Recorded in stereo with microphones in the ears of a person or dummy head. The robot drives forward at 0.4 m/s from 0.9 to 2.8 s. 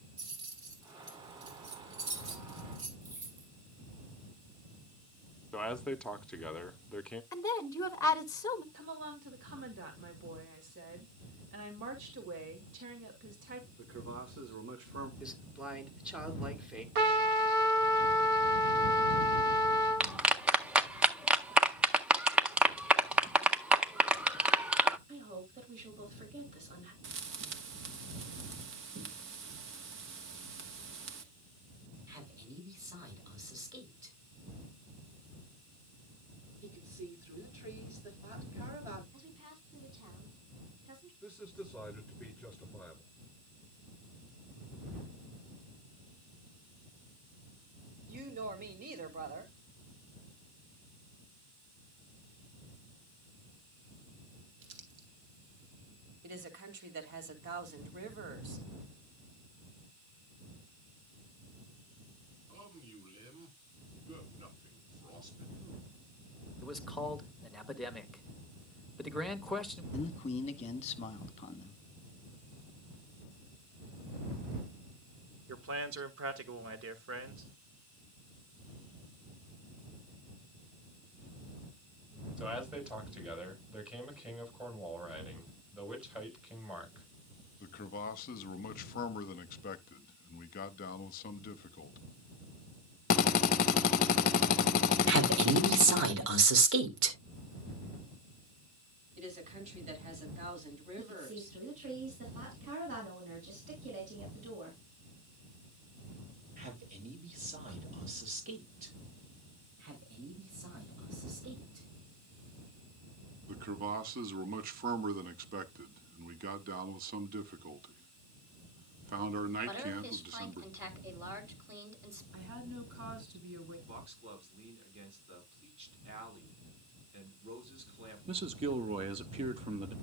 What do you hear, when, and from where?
0.2 s keys jangling: 60° right (ahead or behind), 2.5 m; by 2.9 s 75° right (ahead or behind), 2 m
3.0 s keys jangling: 15° right (ahead or behind), 4.5 m
5.5 s a man speaking: 10° left (ahead or behind), 0.7 m
7.3 s a woman speaking: 20° left (ahead or behind), 0.8 m
8.7 s a woman speaking: 65° right (ahead or behind), 2 m
13.8 s a man speaking: 70° right (ahead or behind), 1.6 m
15.2 s a man speaking: 10° right (ahead or behind), 2 m
16.9 s a trumpet: 55° right (ahead or behind), 1.0 m
20.0 s a clap: 10° right (ahead or behind), 0.5 m
25.1 s a woman speaking: 45° right (ahead or behind), 7 m
27.0 s a thud: 65° right (ahead or behind), 1.2 m
32.1 s a man speaking: 20° right (ahead or behind), 5.5 m
36.6 s a woman speaking: 15° right (ahead or behind), 9 m
39.1 s a woman speaking: 30° right (ahead or behind), 8.5 m
41.2 s a man speaking: 10° left (ahead or behind), 8.5 m
48.1 s a woman speaking: 45° right (ahead or behind), 1.8 m
54.6 s crumpling: 70° right (ahead or behind), 2.5 m
56.2 s a woman speaking: 60° right (ahead or behind), 2 m
62.5 s a man speaking: 25° right (ahead or behind), 7 m
66.6 s a man speaking: 5° left (ahead or behind), 1.1 m
69.9 s a man speaking: 35° left (ahead or behind), 1.0 m
75.5 s a man speaking: 70° right (ahead or behind), 1.2 m
82.4 s a man speaking: 10° right (ahead or behind), 4 m
87.6 s a man speaking: 50° left (ahead or behind), 0.7 m
93.1 s a drill: 50° left (ahead or behind), 0.7 m
95.1 s a man speaking: 70° right (ahead or behind), 2.5 m
99.2 s a woman speaking: 40° right (ahead or behind), 6 m
101.0 s a woman speaking: 45° right (ahead or behind), 5 m
106.6 s a man speaking: 45° right (ahead or behind), 6.5 m
109.8 s a man speaking: 70° right (ahead or behind), 4 m
113.5 s a man speaking: 50° right (ahead or behind), 0.7 m
119.7 s a woman speaking: 15° right (ahead or behind), 2.5 m
122.3 s a woman speaking: 75° right (ahead or behind), 4.5 m
123.9 s a man speaking: 35° right (ahead or behind), 4.5 m
128.3 s a man speaking: 30° right (ahead or behind), 0.5 m